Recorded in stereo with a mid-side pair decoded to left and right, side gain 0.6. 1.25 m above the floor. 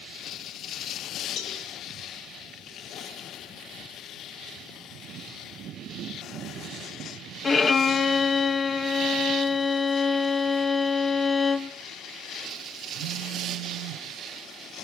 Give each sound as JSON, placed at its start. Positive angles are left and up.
{"t": 1.4, "sound": "a cowbell", "azimuth_deg": 55, "distance_m": 5.0}
{"t": 7.4, "sound": "a violin", "azimuth_deg": 30, "distance_m": 1.4}
{"t": 12.9, "sound": "a phone buzzing", "azimuth_deg": -65, "distance_m": 2.5}